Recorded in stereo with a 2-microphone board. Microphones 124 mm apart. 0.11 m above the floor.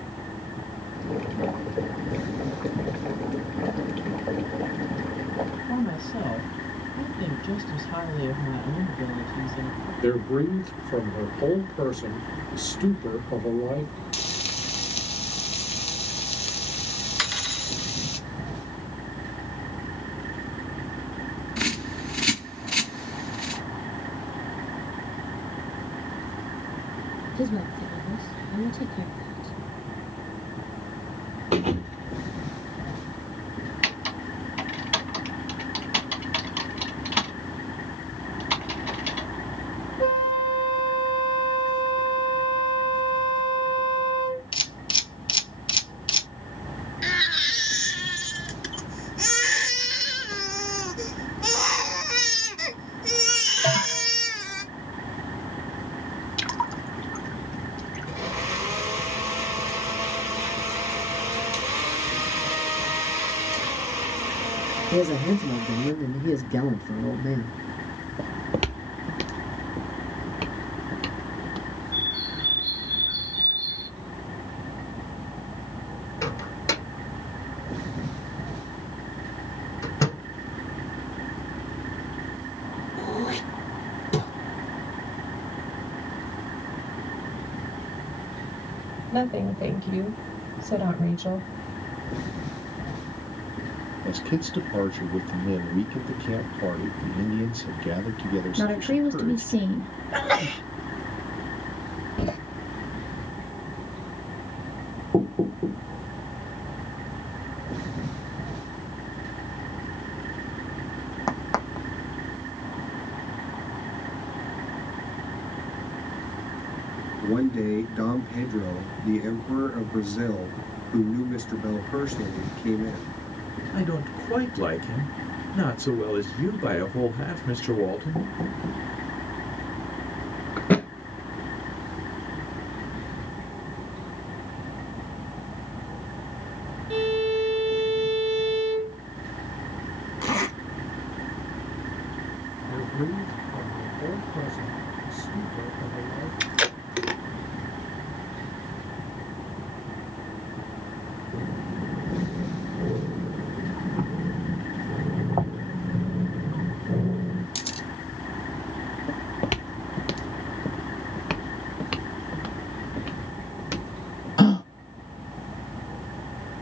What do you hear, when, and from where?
0.9 s boiling: 5° right (ahead or behind), 2.5 m
5.7 s a woman speaking: 40° left (ahead or behind), 1.9 m
10.0 s a man speaking: 35° left (ahead or behind), 1.7 m
14.1 s frying: 60° left (ahead or behind), 0.7 m
17.2 s cutlery clinking: centre (ahead or behind), 0.9 m
21.6 s a bird: 5° left (ahead or behind), 1.7 m
27.4 s a woman speaking: 40° left (ahead or behind), 1.4 m
31.5 s a thud: 70° right (ahead or behind), 1.0 m
33.8 s typing on a keyboard: 15° right (ahead or behind), 3 m
40.0 s a flute: 45° left (ahead or behind), 1.1 m
44.5 s a camera shutter: 45° left (ahead or behind), 1.0 m
47.0 s a baby crying: 5° left (ahead or behind), 1.2 m
53.6 s an alarm: 50° left (ahead or behind), 1.5 m
56.4 s a splash: 10° left (ahead or behind), 1.1 m
58.1 s a blender: 30° right (ahead or behind), 3 m
64.9 s a man speaking: 25° left (ahead or behind), 1.3 m
68.2 s footsteps: 40° right (ahead or behind), 0.6 m; by 71.7 s 45° right (ahead or behind), 2 m
71.9 s a bird: 25° right (ahead or behind), 2 m
76.2 s a microwave: 25° left (ahead or behind), 1.7 m
83.0 s throat clearing: 65° left (ahead or behind), 2 m
89.1 s a woman speaking: 30° right (ahead or behind), 3 m
94.0 s a man speaking: 50° right (ahead or behind), 2 m
98.6 s a woman speaking: 15° right (ahead or behind), 1.7 m
100.1 s a sneeze: 5° left (ahead or behind), 1.3 m
102.2 s a door slam: 50° left (ahead or behind), 1.8 m
105.1 s knocking: 35° right (ahead or behind), 1.4 m
111.3 s a crack: 30° left (ahead or behind), 0.9 m
117.2 s a man speaking: 10° left (ahead or behind), 1.7 m
123.7 s a man speaking: 20° left (ahead or behind), 1.2 m
128.2 s knocking: 5° right (ahead or behind), 2 m
130.6 s a thud: 15° left (ahead or behind), 0.5 m
136.9 s a violin: 75° right (ahead or behind), 0.5 m
140.2 s a zipper: 25° left (ahead or behind), 1.3 m
142.7 s a man speaking: 25° left (ahead or behind), 2.5 m
146.4 s tape being pulled: 10° right (ahead or behind), 0.9 m
151.3 s breathing: 50° right (ahead or behind), 1.8 m
157.6 s a camera shutter: 55° left (ahead or behind), 0.6 m
159.1 s footsteps: 85° left, 0.8 m; by 164.3 s 25° right (ahead or behind), 2.5 m
164.4 s a gasp: 35° left (ahead or behind), 0.7 m